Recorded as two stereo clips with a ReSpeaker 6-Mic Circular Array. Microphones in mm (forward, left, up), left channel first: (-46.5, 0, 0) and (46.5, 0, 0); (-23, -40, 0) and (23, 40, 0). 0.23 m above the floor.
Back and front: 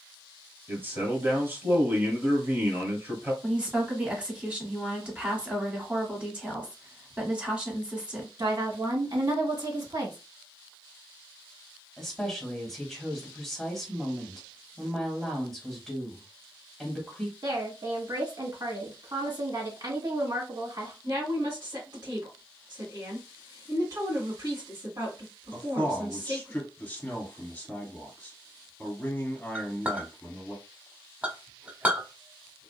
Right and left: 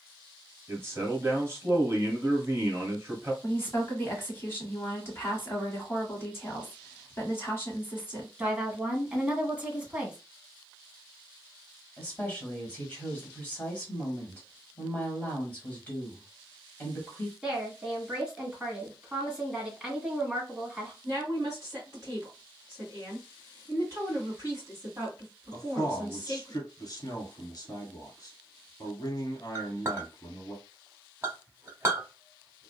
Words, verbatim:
It settled down slowly into the ravine on its rappel. When he spoke of the execution, he wanted to pass over the horrible details, but Natasha insisted. Drive out one, and another will take his place. Especially as he chose the precise moment when my allowance was due, and bequeathed. There, they embraced and parted, promising that if anything remarkable had... Now we must set the table, said Anne, in the tone of a priestess about to perform a thaw some would sacred... strip the snow from the sidewalks. A ringing iron knife on the left.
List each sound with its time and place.
0.7 s a man speaking: 40° left, 1.1 m
3.4 s a woman speaking: 70° right, 1.4 m
8.4 s a woman speaking: 15° right, 1.5 m
12.0 s a woman speaking: 100° right, 1.3 m
17.4 s a woman speaking: 15° right, 1.5 m
21.0 s a woman speaking: 5° left, 1.9 m
25.5 s a man speaking: 110° right, 1.5 m
29.6 s a clink: 50° left, 0.8 m